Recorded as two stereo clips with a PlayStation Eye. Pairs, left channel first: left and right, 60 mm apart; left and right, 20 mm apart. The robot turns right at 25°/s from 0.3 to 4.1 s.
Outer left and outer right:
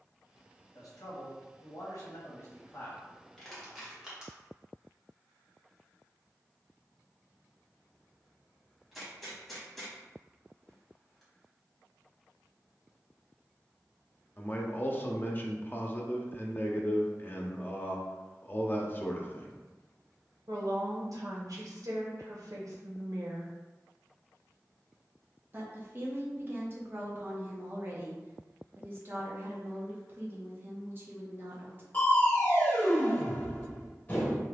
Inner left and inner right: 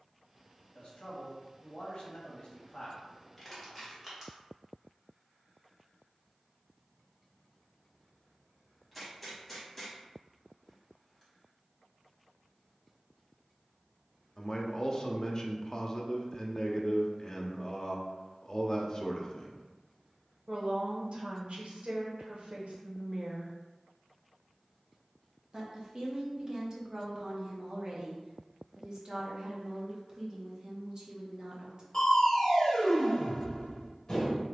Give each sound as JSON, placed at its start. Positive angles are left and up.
{"t": 0.8, "sound": "a man speaking", "azimuth_deg": 85, "distance_m": 1.3}
{"t": 3.4, "sound": "crushing", "side_deg": 5, "distance_m": 1.1}
{"t": 8.9, "sound": "a gunshot", "side_deg": -5, "distance_m": 1.5}
{"t": 14.4, "sound": "a man speaking", "side_deg": 35, "distance_m": 0.5}
{"t": 20.5, "sound": "a woman speaking", "side_deg": -65, "distance_m": 0.9}
{"t": 25.5, "sound": "a woman speaking", "side_deg": -35, "distance_m": 1.0}
{"t": 31.9, "sound": "crushing", "side_deg": 25, "distance_m": 1.2}